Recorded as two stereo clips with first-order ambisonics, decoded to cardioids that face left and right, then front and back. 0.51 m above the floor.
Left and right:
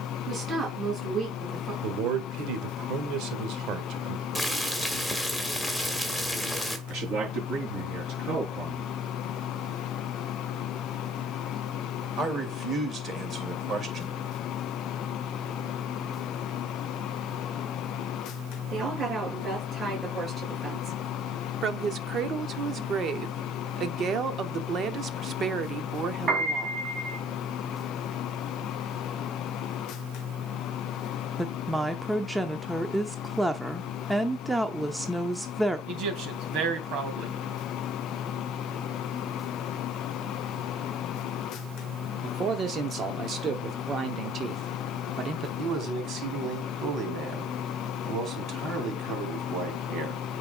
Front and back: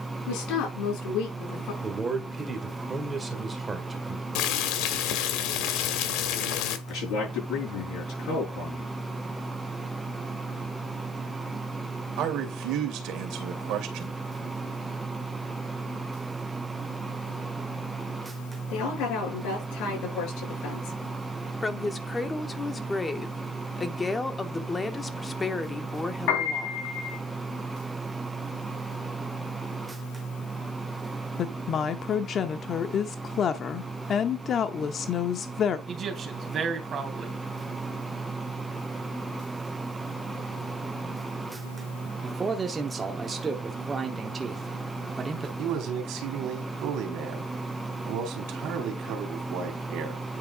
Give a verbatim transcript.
We stop most weak with the fire. The Lord pity the proneness of his heart to conquer. I should like to bring him here to call upon you. I refuse to answer the question. They all got out and Beth tied the horse to the fence. From his cradle to his grave, a gale of the blandest prosperity bore him along. But my progenitor is clever, and doubtless knows very... Egyptians, very probably. Before this insult I stood with grinding teeth, but impotent. He was an exceedingly holy man, almost entirely covered with white hair.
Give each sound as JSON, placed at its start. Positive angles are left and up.
{"t": 0.3, "sound": "a woman speaking", "azimuth_deg": -30, "distance_m": 6.0}
{"t": 1.8, "sound": "a man speaking", "azimuth_deg": -105, "distance_m": 1.9}
{"t": 4.3, "sound": "boiling", "azimuth_deg": 0, "distance_m": 1.6}
{"t": 6.9, "sound": "a man speaking", "azimuth_deg": -45, "distance_m": 7.5}
{"t": 12.2, "sound": "a man speaking", "azimuth_deg": -150, "distance_m": 2.5}
{"t": 18.7, "sound": "a woman speaking", "azimuth_deg": -25, "distance_m": 6.5}
{"t": 21.6, "sound": "a woman speaking", "azimuth_deg": -70, "distance_m": 1.0}
{"t": 26.3, "sound": "a piano", "azimuth_deg": -30, "distance_m": 4.0}
{"t": 31.4, "sound": "a woman speaking", "azimuth_deg": -10, "distance_m": 0.7}
{"t": 35.9, "sound": "a man speaking", "azimuth_deg": -120, "distance_m": 3.0}
{"t": 42.2, "sound": "a man speaking", "azimuth_deg": -120, "distance_m": 1.1}
{"t": 45.6, "sound": "a man speaking", "azimuth_deg": -140, "distance_m": 3.0}